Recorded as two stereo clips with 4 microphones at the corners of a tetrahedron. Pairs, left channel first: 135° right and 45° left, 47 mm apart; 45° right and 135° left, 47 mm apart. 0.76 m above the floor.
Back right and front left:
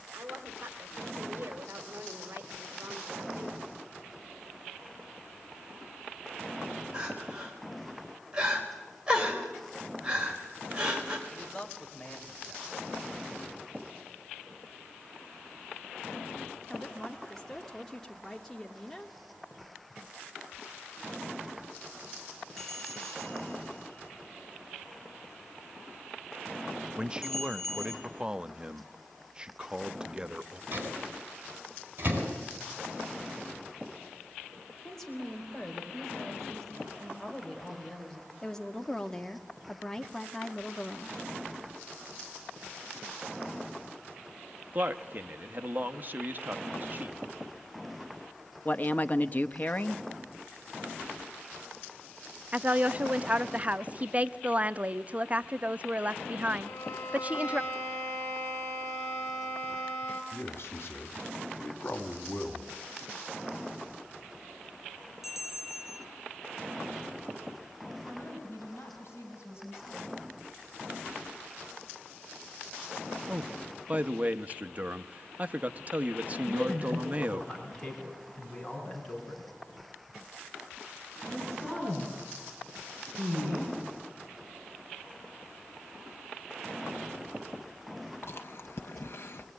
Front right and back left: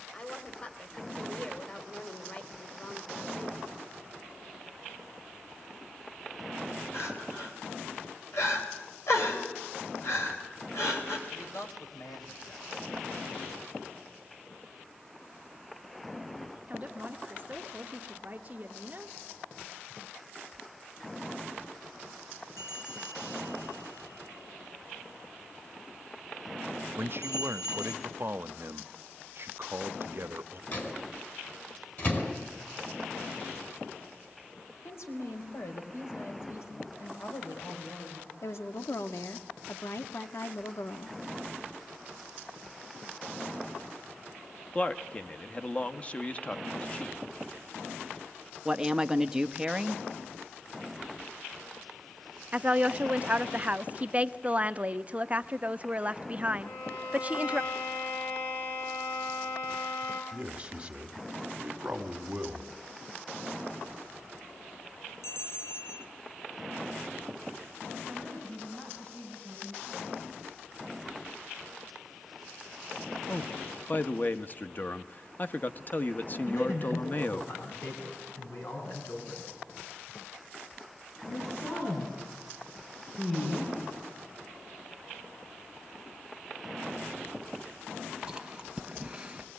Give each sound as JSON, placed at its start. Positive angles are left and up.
{"t": 0.1, "sound": "a woman speaking", "azimuth_deg": 15, "distance_m": 2.0}
{"t": 6.9, "sound": "crying", "azimuth_deg": -25, "distance_m": 4.0}
{"t": 11.3, "sound": "a man speaking", "azimuth_deg": -60, "distance_m": 3.0}
{"t": 16.7, "sound": "a woman speaking", "azimuth_deg": 155, "distance_m": 1.1}
{"t": 22.6, "sound": "a bell", "azimuth_deg": -50, "distance_m": 3.5}
{"t": 26.9, "sound": "a man speaking", "azimuth_deg": 115, "distance_m": 0.8}
{"t": 30.7, "sound": "a microwave", "azimuth_deg": -5, "distance_m": 5.0}
{"t": 34.8, "sound": "a woman speaking", "azimuth_deg": -55, "distance_m": 4.0}
{"t": 38.4, "sound": "a woman speaking", "azimuth_deg": -60, "distance_m": 1.1}
{"t": 44.7, "sound": "a man speaking", "azimuth_deg": 5, "distance_m": 0.8}
{"t": 48.6, "sound": "a woman speaking", "azimuth_deg": -155, "distance_m": 0.9}
{"t": 52.5, "sound": "a woman speaking", "azimuth_deg": 90, "distance_m": 0.5}
{"t": 56.6, "sound": "a violin", "azimuth_deg": -75, "distance_m": 6.0}
{"t": 60.3, "sound": "a man speaking", "azimuth_deg": -160, "distance_m": 1.9}
{"t": 65.2, "sound": "a bell", "azimuth_deg": -35, "distance_m": 0.8}
{"t": 68.0, "sound": "a woman speaking", "azimuth_deg": -110, "distance_m": 4.5}
{"t": 73.3, "sound": "a man speaking", "azimuth_deg": -10, "distance_m": 0.9}
{"t": 76.5, "sound": "a man speaking", "azimuth_deg": -65, "distance_m": 6.0}
{"t": 81.3, "sound": "a woman speaking", "azimuth_deg": -55, "distance_m": 8.5}
{"t": 88.2, "sound": "chewing", "azimuth_deg": -155, "distance_m": 1.1}